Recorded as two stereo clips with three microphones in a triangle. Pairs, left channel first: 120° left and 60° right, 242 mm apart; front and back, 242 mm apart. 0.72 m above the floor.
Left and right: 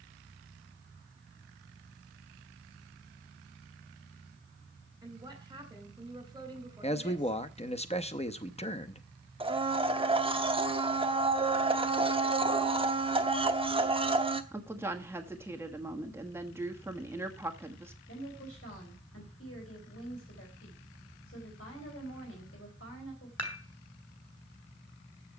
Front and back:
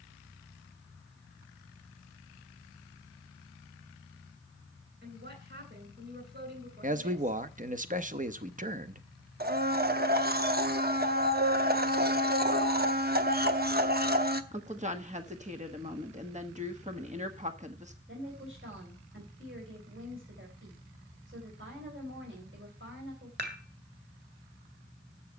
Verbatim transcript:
As we walked, and especially as we turned, Uncle John hesitated a moment and then drew from an inner pocket of his Then they pushed on, and fear gave wings to their feet, so that by another morning they were far enough away.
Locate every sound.
5.0 s a woman speaking: 135° right, 3.5 m
6.8 s a man speaking: 160° left, 0.7 m
9.4 s a blender: 125° right, 0.8 m
14.5 s a woman speaking: 135° right, 1.3 m
18.1 s a woman speaking: 145° left, 4 m
23.4 s dishes clattering: 135° left, 1.8 m